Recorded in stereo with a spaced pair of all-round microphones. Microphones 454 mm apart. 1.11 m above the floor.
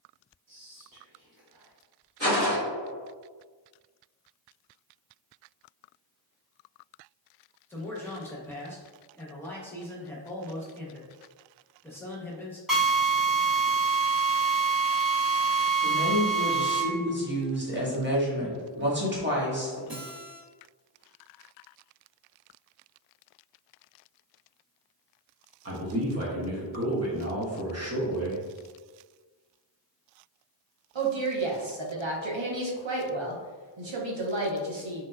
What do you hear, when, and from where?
0.5 s whispering: 45° right (ahead or behind), 0.5 m
2.2 s a gunshot: 30° right (ahead or behind), 1.2 m
7.7 s a man speaking: 5° left (ahead or behind), 0.6 m
12.7 s a drill: centre (ahead or behind), 1.1 m
15.8 s a woman speaking: 25° right (ahead or behind), 0.8 m
19.9 s a guitar: 70° right (ahead or behind), 1.2 m
25.6 s a man speaking: 35° right (ahead or behind), 0.7 m
30.9 s a woman speaking: 80° right, 0.6 m